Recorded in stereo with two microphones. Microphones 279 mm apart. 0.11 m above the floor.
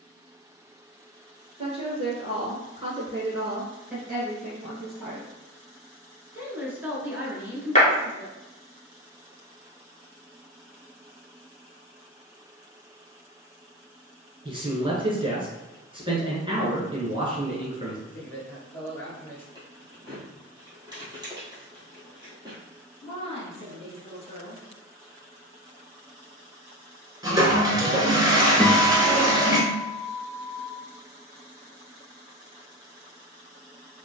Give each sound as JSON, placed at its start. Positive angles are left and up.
{"t": 1.6, "sound": "a woman speaking", "side_deg": -20, "distance_m": 1.7}
{"t": 6.3, "sound": "a woman speaking", "side_deg": -5, "distance_m": 1.1}
{"t": 7.8, "sound": "a clap", "side_deg": 25, "distance_m": 1.3}
{"t": 14.4, "sound": "a man speaking", "side_deg": -20, "distance_m": 1.1}
{"t": 18.1, "sound": "a man speaking", "side_deg": 10, "distance_m": 1.7}
{"t": 19.6, "sound": "keys jangling", "side_deg": -15, "distance_m": 1.9}
{"t": 23.0, "sound": "a woman speaking", "side_deg": 20, "distance_m": 1.4}
{"t": 27.2, "sound": "a toilet flushing", "side_deg": -15, "distance_m": 0.9}
{"t": 28.6, "sound": "a guitar", "side_deg": 5, "distance_m": 0.8}